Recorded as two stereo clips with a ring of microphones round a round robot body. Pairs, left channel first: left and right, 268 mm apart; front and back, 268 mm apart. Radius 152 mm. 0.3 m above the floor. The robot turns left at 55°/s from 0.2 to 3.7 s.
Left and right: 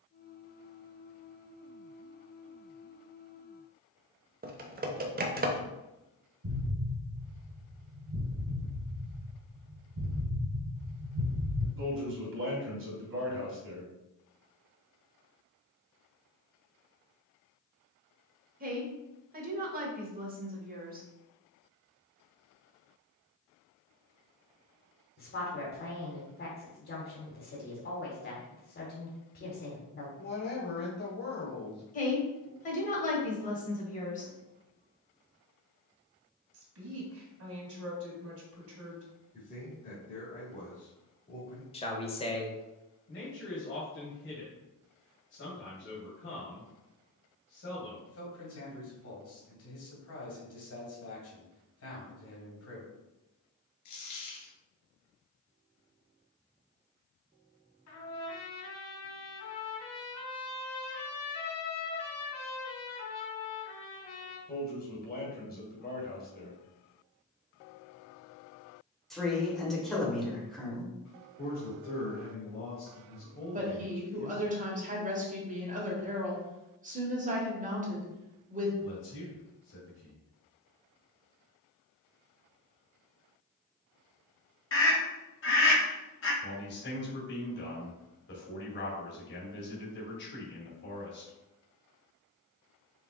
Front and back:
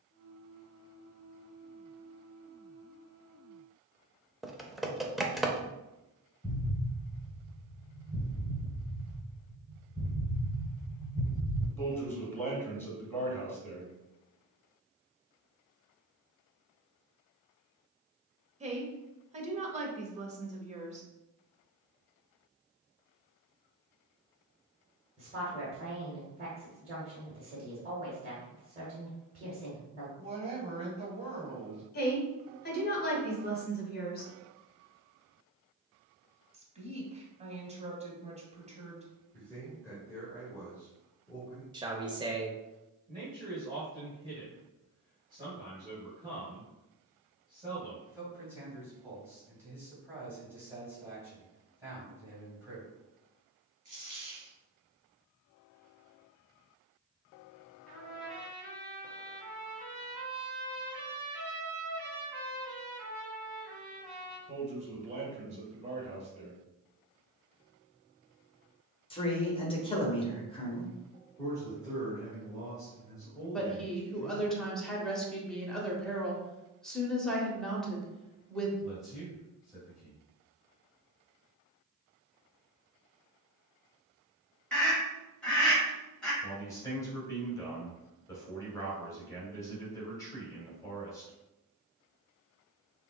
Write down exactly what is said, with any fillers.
Soldiers with lanterns at the guardhouse there. Kate, I do not like these lessons of yours. The spot where a plane affects its junction with the city is always damp with certain piercing mel- Whatever in the world? Kate, I do not like these lessons of yours. Speak, I interrupted, much perturbed. To think that there I was, open. Shall we say? Nature is often hidden, sometimes overcome, seldom. He felt Prince Andrew's pulse, and to his surprise and dissatisfaction, found it had been pricked. Soldiers with lanterns at the guardhouse there. Three and a kilometer, Colonel. George the Third, having lost in his old But age, he, who other times had rescued me in other peril, soon as I had mounted, with Let's hear, said the king. While these things were being done, the forty robbers again visited their retreat in the forest.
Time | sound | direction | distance
4.4 | typing on a keyboard | 90° right | 0.7 m
6.4 | an explosion | 80° right | 2.5 m
11.8 | a man speaking | 80° right | 2 m
18.6 | a woman speaking | 130° right | 1.2 m
25.2 | a woman speaking | 120° left | 1.5 m
30.2 | a woman speaking | 120° left | 1.9 m
31.9 | a woman speaking | 40° left | 1.6 m
36.5 | a woman speaking | 115° right | 2 m
39.3 | a man speaking | 70° left | 1.7 m
41.7 | a man speaking | 125° left | 1.1 m
43.1 | a man speaking | 110° left | 2 m
48.1 | a man speaking | 100° left | 2.5 m
53.9 | a dropped coin | 105° left | 2 m
57.9 | a trumpet | 90° left | 2.5 m
64.5 | a man speaking | 125° left | 1.8 m
69.1 | a man speaking | 5° left | 1.3 m
71.4 | a man speaking | 70° left | 1.7 m
73.5 | a woman speaking | 85° right | 1.3 m
78.8 | a man speaking | 90° left | 1.9 m
84.7 | a scream | 85° left | 2 m
86.4 | a man speaking | 75° left | 2.0 m